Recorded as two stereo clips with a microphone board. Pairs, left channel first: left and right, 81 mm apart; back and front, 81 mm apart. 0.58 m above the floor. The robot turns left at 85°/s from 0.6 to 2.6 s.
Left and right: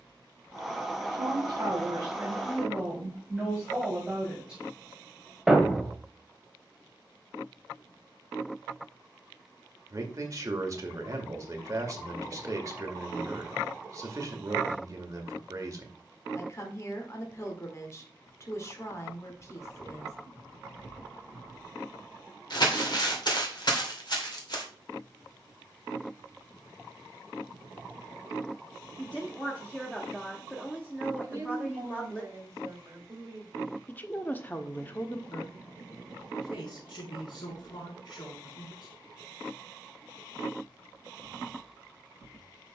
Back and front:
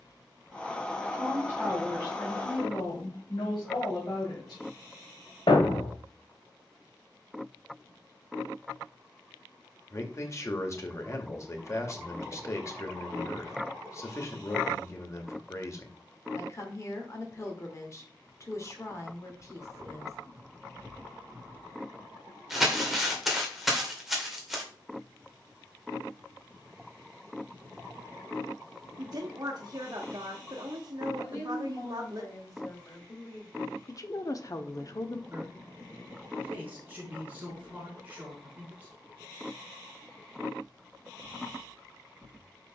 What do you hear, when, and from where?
1.1 s a woman speaking: 40° right, 3 m; by 4.6 s 170° right, 3 m
5.5 s a thud: 175° right, 1.7 m
9.9 s a man speaking: 135° right, 2.0 m
16.3 s a woman speaking: 140° left, 1.8 m
22.5 s crumpling: 90° left, 2.5 m
29.0 s a woman speaking: 20° left, 1.4 m
31.2 s a woman speaking: 135° right, 3 m
33.9 s a woman speaking: 155° left, 1.1 m
35.3 s a man speaking: 70° left, 4.5 m